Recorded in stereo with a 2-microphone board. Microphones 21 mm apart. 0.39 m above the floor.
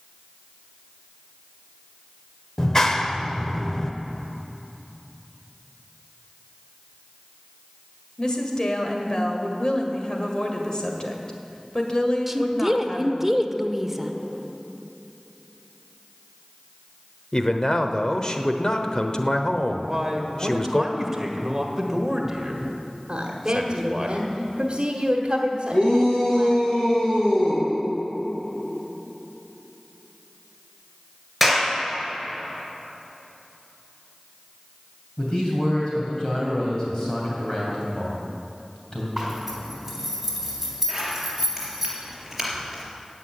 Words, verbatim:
Missus Dale and Belle would willingly have avoided the subject, but Lily she would not did, have indeed, Louisa. Even now, though, she would not come to my home. Why, she was going. You've taken to lock the door, dear. I beg you, then, from seeing you had covered such. Ooh. With these words, Uncle John arose and sauntered around to the barn. To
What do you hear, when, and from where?
2.6 s a clap: 20° left (ahead or behind), 0.8 m
8.2 s a woman speaking: 35° left (ahead or behind), 1.8 m
12.3 s a woman speaking: 15° right (ahead or behind), 0.8 m
17.3 s a man speaking: 30° left (ahead or behind), 0.9 m
19.8 s a man speaking: 20° right (ahead or behind), 1.6 m
23.1 s a woman speaking: 40° right (ahead or behind), 1.4 m
25.7 s a shout: 50° left (ahead or behind), 4.5 m
31.4 s a clap: centre (ahead or behind), 5 m
35.2 s a man speaking: 30° left (ahead or behind), 2.5 m
39.2 s a zipper: centre (ahead or behind), 3.5 m
40.9 s a zipper: 5° right (ahead or behind), 3.5 m